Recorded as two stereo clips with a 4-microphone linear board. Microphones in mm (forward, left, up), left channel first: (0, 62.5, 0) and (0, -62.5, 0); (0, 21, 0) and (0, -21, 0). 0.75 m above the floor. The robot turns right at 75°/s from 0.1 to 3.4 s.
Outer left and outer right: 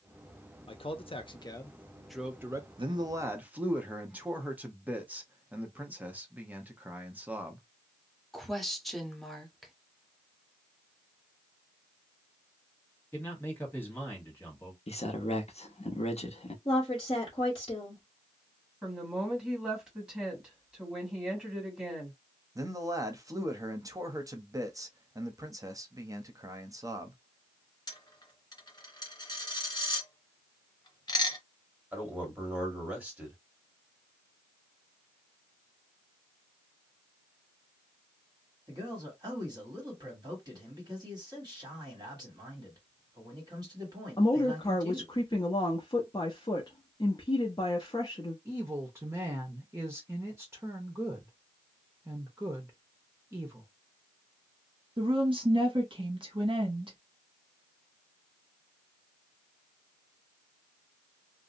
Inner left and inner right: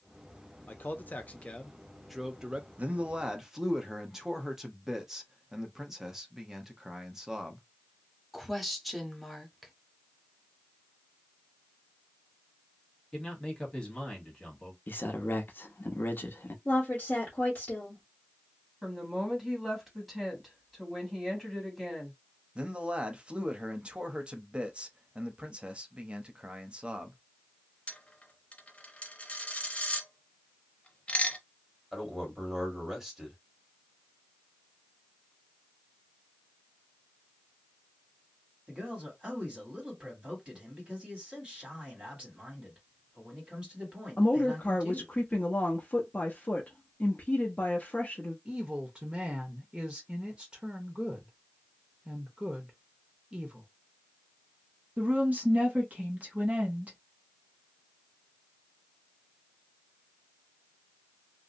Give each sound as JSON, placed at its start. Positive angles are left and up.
{"t": 0.7, "sound": "a man speaking", "side_deg": 45, "distance_m": 0.6}
{"t": 2.8, "sound": "a man speaking", "azimuth_deg": -65, "distance_m": 0.7}
{"t": 8.3, "sound": "a woman speaking", "side_deg": 0, "distance_m": 0.8}
{"t": 13.1, "sound": "a man speaking", "side_deg": 15, "distance_m": 1.3}
{"t": 14.9, "sound": "a man speaking", "side_deg": 55, "distance_m": 0.7}
{"t": 16.6, "sound": "a woman speaking", "side_deg": 40, "distance_m": 1.1}
{"t": 18.8, "sound": "a woman speaking", "side_deg": -5, "distance_m": 1.8}
{"t": 22.6, "sound": "a man speaking", "side_deg": -25, "distance_m": 0.6}
{"t": 27.9, "sound": "a dropped coin", "side_deg": 35, "distance_m": 0.7}
{"t": 31.9, "sound": "a man speaking", "side_deg": -10, "distance_m": 1.6}
{"t": 38.7, "sound": "a man speaking", "side_deg": -30, "distance_m": 1.5}
{"t": 44.2, "sound": "a woman speaking", "side_deg": 35, "distance_m": 0.6}
{"t": 48.5, "sound": "a woman speaking", "side_deg": -20, "distance_m": 0.8}
{"t": 55.0, "sound": "a woman speaking", "side_deg": -40, "distance_m": 1.1}